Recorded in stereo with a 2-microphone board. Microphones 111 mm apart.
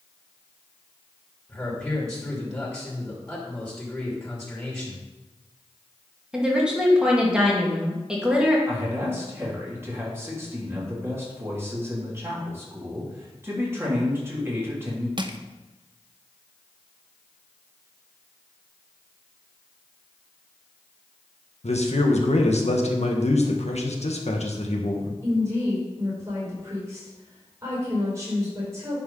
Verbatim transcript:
Her appearance threw the ducks into the utmost degree of consternation. In the richly appointed dining room, a glitter I had asked Harry to have sixteen of the best voices in the chapel school to be trained to entertain. His fear was greatest lest he might lose the precious dispatches that he bore. Indeed, replied the priest, I cannot choose but tell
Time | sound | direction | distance
1.5 | a man speaking | 25° left (ahead or behind) | 3 m
6.3 | a woman speaking | 5° right (ahead or behind) | 2.5 m
8.7 | a man speaking | 20° right (ahead or behind) | 3 m
15.2 | crushing | 45° right (ahead or behind) | 0.7 m
21.6 | a man speaking | 75° left (ahead or behind) | 1.5 m
25.2 | a woman speaking | 30° right (ahead or behind) | 5 m